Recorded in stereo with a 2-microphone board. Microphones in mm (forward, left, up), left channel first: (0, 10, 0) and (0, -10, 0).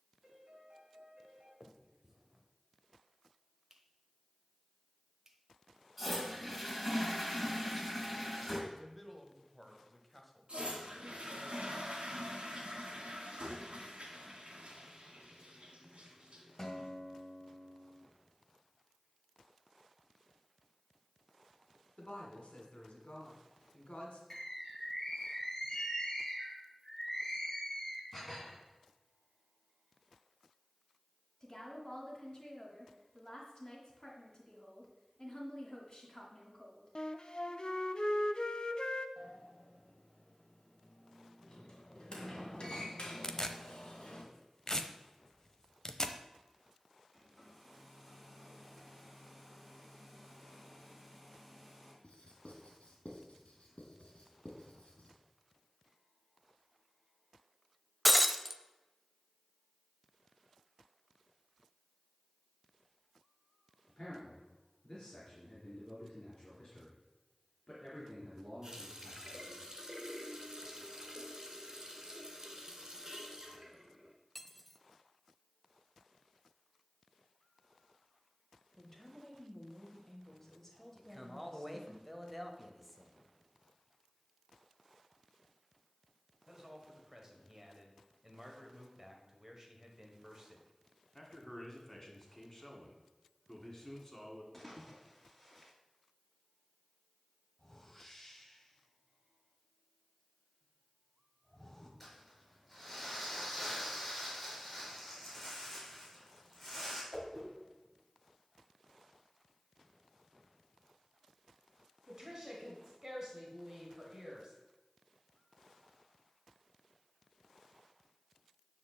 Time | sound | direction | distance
0.2 | a piano | 60° right (ahead or behind) | 3 m
1.6 | a finger snap | 20° right (ahead or behind) | 1.2 m
6.0 | a toilet flushing | centre (ahead or behind) | 2.5 m
8.7 | a man speaking | 5° left (ahead or behind) | 1.5 m
10.5 | a toilet flushing | 65° right (ahead or behind) | 1.8 m
16.6 | a guitar | 30° left (ahead or behind) | 1.3 m
22.0 | a woman speaking | 65° left (ahead or behind) | 2 m
24.3 | a bird | 20° left (ahead or behind) | 2 m
28.1 | dishes clattering | centre (ahead or behind) | 4.5 m
31.4 | a woman speaking | 35° left (ahead or behind) | 2 m
37.0 | a flute | 45° left (ahead or behind) | 0.5 m
39.2 | a sliding door | 50° left (ahead or behind) | 2 m
43.2 | tearing paper | 30° left (ahead or behind) | 0.7 m
47.1 | a hair dryer | centre (ahead or behind) | 3 m
52.0 | writing | 70° left (ahead or behind) | 3 m
58.0 | breaking glass | 5° right (ahead or behind) | 0.6 m
63.9 | a man speaking | 45° left (ahead or behind) | 3.5 m
68.6 | a running tap | 30° right (ahead or behind) | 2 m
74.3 | cutlery clinking | 10° left (ahead or behind) | 0.5 m
78.8 | a woman speaking | 20° left (ahead or behind) | 1.2 m
81.0 | a man speaking | centre (ahead or behind) | 1.4 m
86.5 | a man speaking | 25° right (ahead or behind) | 1.6 m
91.2 | a man speaking | 25° left (ahead or behind) | 2 m
94.5 | a splash | 10° left (ahead or behind) | 2 m
97.6 | a whoosh | 20° left (ahead or behind) | 1.5 m
102.0 | crumpling | 10° left (ahead or behind) | 5 m
107.1 | a whoosh | 10° left (ahead or behind) | 2 m
112.1 | a woman speaking | 25° right (ahead or behind) | 2.5 m